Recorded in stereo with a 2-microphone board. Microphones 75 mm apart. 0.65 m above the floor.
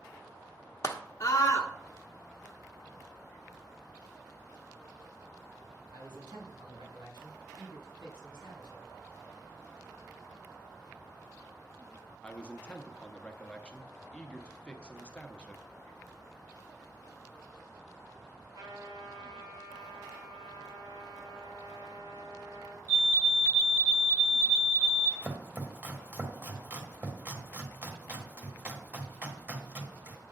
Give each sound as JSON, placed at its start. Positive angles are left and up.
{"t": 0.8, "sound": "a scream", "side_deg": 45, "distance_m": 0.7}
{"t": 5.9, "sound": "a man speaking", "side_deg": -80, "distance_m": 4.0}
{"t": 12.2, "sound": "a man speaking", "side_deg": 15, "distance_m": 0.7}
{"t": 18.5, "sound": "a trumpet", "side_deg": -65, "distance_m": 1.6}
{"t": 22.9, "sound": "a fire alarm", "side_deg": -30, "distance_m": 1.8}
{"t": 25.2, "sound": "chopping", "side_deg": -30, "distance_m": 1.1}